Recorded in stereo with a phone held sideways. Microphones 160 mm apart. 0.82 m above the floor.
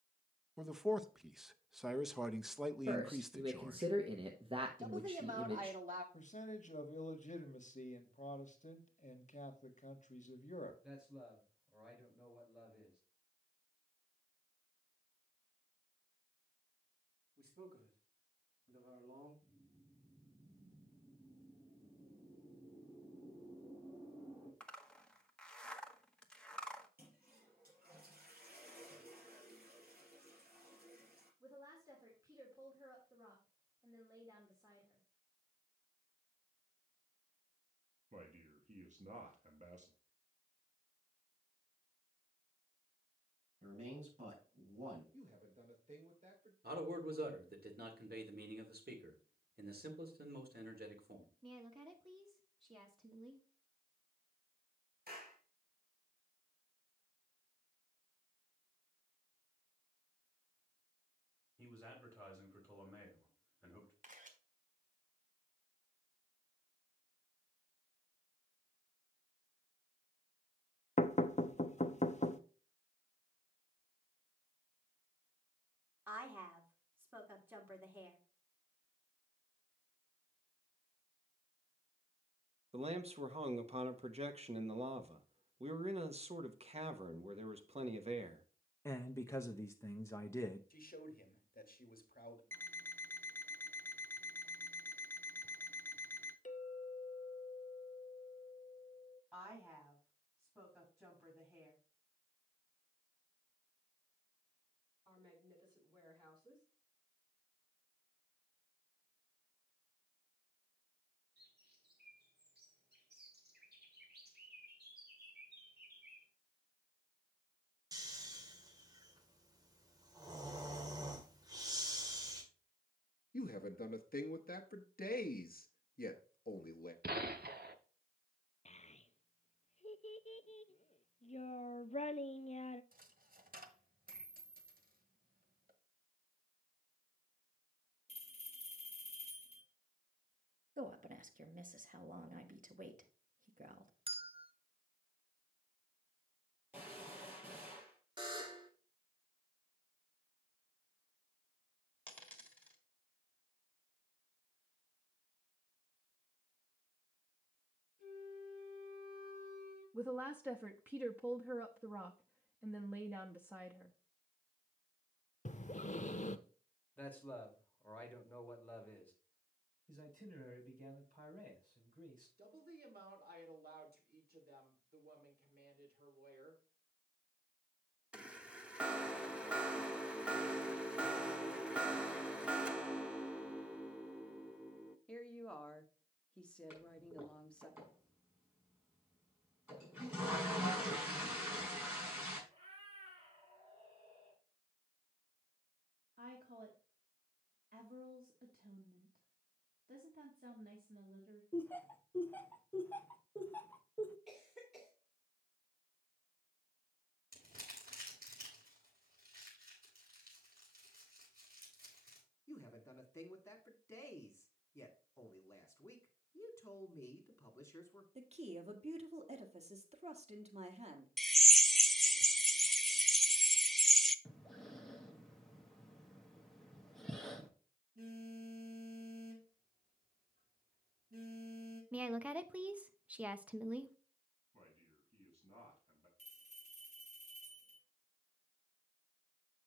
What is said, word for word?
For the fourth piece, Cyrus Harding slightly increased First, you the may charge. consider in it that in Double the which the amount I'd image. allow. Percentage of illegitimacy in Protestant and Catholic countries of Europe. That's love, or I don't know what love is. We spoke of it, and of our long... With a last effort, Peter pulled her up the rock and then lay down beside her. My dear, he is not ambassador. There remains but one. You haven't done a thing with that for... Not a word was uttered that did not convey the meaning of the speaker in the simplest and most energetic form. May I look at it, please? She asked timidly. He was advertising for Ptolemy and hoped... I have, spoke up Jumper the Hare. The lamps were hung upon a projection in the lava. We were in a sort of cavern where there was plenty of air. And because of these things, I did. She showed him that she was proud. I have, spoke up Jumper the Hare. Our magnificent warehouses. You haven't done a thing with that for days, yet only let... You're running out... Go up and ask your missus how long I be to wait, he growled. With a last effort, Peter pulled her up the rock and then lay down beside her. That's love, or I don't know what love is. His itinerary began at Piraeus in Greece. Double the amount I had allowed to each of them, the woman commanded her lawyer. Here you are, he said, riding alongside. I call it Averil's Atonement. Doesn't that sound nice in a litter? You haven't done a thing with that for days, yet only last week you told me the publishers were... The key of a beautiful edifice is thrust into my hand. May I look at it, please? She asked timidly. My dear, he is not.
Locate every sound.
0.6 s a man speaking: centre (ahead or behind), 0.6 m
2.9 s a man speaking: 35° right (ahead or behind), 0.9 m
4.8 s a woman speaking: 55° right (ahead or behind), 2.5 m
6.1 s a man speaking: 50° left (ahead or behind), 1.4 m
10.8 s a man speaking: 5° right (ahead or behind), 4 m
17.4 s a man speaking: 85° right, 4.5 m
19.4 s a whoosh: 40° right (ahead or behind), 6 m
24.6 s a zipper: 5° left (ahead or behind), 0.9 m
27.0 s a toilet flushing: 70° right (ahead or behind), 4.5 m
31.4 s a woman speaking: 20° right (ahead or behind), 2.5 m
38.1 s a man speaking: 50° right (ahead or behind), 1.4 m
43.6 s a man speaking: 45° right (ahead or behind), 4.5 m
45.1 s a man speaking: 50° right (ahead or behind), 2 m
46.6 s a man speaking: 75° right (ahead or behind), 2 m
51.4 s a woman speaking: 30° right (ahead or behind), 1.3 m
55.1 s a clap: 75° right (ahead or behind), 3.5 m
61.6 s a man speaking: 20° right (ahead or behind), 4.5 m
64.0 s a camera shutter: 55° right (ahead or behind), 1.4 m
71.0 s knocking: 45° left (ahead or behind), 0.7 m
76.1 s a woman speaking: 15° right (ahead or behind), 2.5 m
82.7 s a man speaking: 40° right (ahead or behind), 0.9 m
88.8 s a man speaking: 15° left (ahead or behind), 0.6 m
90.7 s a man speaking: 65° left (ahead or behind), 1.5 m
92.5 s an alarm clock: 15° left (ahead or behind), 0.7 m
96.5 s a clink: 50° left (ahead or behind), 0.7 m
99.3 s a woman speaking: 15° right (ahead or behind), 5 m
105.0 s a woman speaking: 30° right (ahead or behind), 5.5 m
111.4 s a bird: 85° right, 2 m
117.9 s snoring: 25° right (ahead or behind), 1.5 m
123.3 s a man speaking: 65° left (ahead or behind), 0.9 m
127.0 s a gunshot: 80° right, 0.9 m
128.7 s a child speaking: 45° left (ahead or behind), 0.5 m
132.9 s a dropped coin: 65° right (ahead or behind), 1.1 m
138.1 s a bell: 40° left (ahead or behind), 1.2 m
140.8 s a woman speaking: 55° right (ahead or behind), 1.2 m
144.1 s a bell: 35° right (ahead or behind), 0.6 m
146.7 s a gunshot: 10° right (ahead or behind), 5.5 m
148.2 s a buzzer: 30° right (ahead or behind), 2.0 m
152.1 s a dropped coin: 10° left (ahead or behind), 1.6 m
158.0 s a flute: 55° right (ahead or behind), 3.5 m
159.9 s a woman speaking: 10° right (ahead or behind), 0.7 m
165.4 s breathing: 50° left (ahead or behind), 0.6 m
167.0 s a man speaking: 10° left (ahead or behind), 1.9 m
169.9 s a man speaking: 55° right (ahead or behind), 5.5 m
172.4 s a woman speaking: 80° right, 2.5 m
178.1 s a chime: 5° right (ahead or behind), 0.9 m
185.1 s a woman speaking: 5° left (ahead or behind), 1.2 m
186.7 s a toilet flushing: 15° right (ahead or behind), 5.5 m
192.5 s a cat meowing: 40° right (ahead or behind), 3.5 m
196.2 s a woman speaking: 65° right (ahead or behind), 1.5 m
201.5 s laughter: 10° left (ahead or behind), 0.7 m
204.3 s a cough: centre (ahead or behind), 2.5 m
207.3 s crumpling: 65° right (ahead or behind), 3 m
212.5 s a man speaking: 15° left (ahead or behind), 2 m
218.2 s a woman speaking: 40° right (ahead or behind), 1.4 m
221.2 s a drill: centre (ahead or behind), 0.5 m
224.2 s breathing: centre (ahead or behind), 1.3 m
227.9 s a phone buzzing: 65° right (ahead or behind), 2 m
231.9 s a woman speaking: 10° right (ahead or behind), 0.6 m
234.5 s a man speaking: 40° right (ahead or behind), 4.5 m
236.2 s a bell: 45° left (ahead or behind), 1.1 m